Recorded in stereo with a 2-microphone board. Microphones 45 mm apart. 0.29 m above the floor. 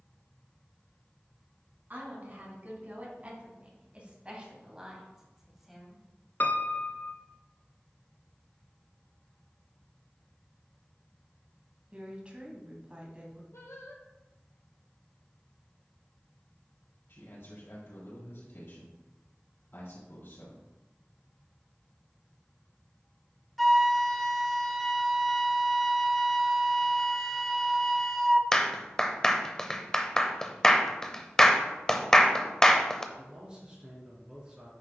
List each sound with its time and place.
1.9 s a woman speaking: 45° right (ahead or behind), 3 m; by 6.0 s centre (ahead or behind), 1.9 m
6.4 s a piano: 45° left (ahead or behind), 0.8 m
11.9 s a woman speaking: 25° right (ahead or behind), 1.9 m
13.5 s singing: 85° left, 1.8 m
17.1 s a man speaking: 50° left (ahead or behind), 3 m
23.6 s a flute: centre (ahead or behind), 0.6 m
28.5 s a clap: 15° left (ahead or behind), 0.7 m
33.1 s a man speaking: 25° right (ahead or behind), 3 m